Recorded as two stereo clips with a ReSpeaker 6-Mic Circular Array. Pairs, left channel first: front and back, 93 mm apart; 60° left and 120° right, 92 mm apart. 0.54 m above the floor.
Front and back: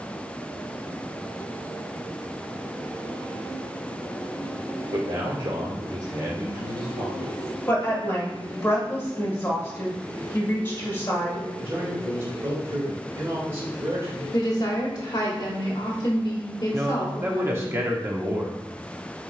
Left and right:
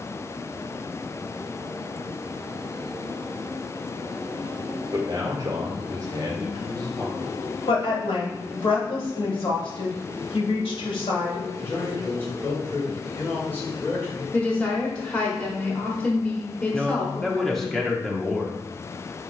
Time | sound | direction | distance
4.9 | a man speaking | 155° right | 1.9 m
7.7 | a woman speaking | 65° left | 1.6 m
11.6 | a man speaking | 125° left | 2.5 m
14.3 | a woman speaking | 15° right | 1.1 m
16.7 | a man speaking | 140° left | 0.9 m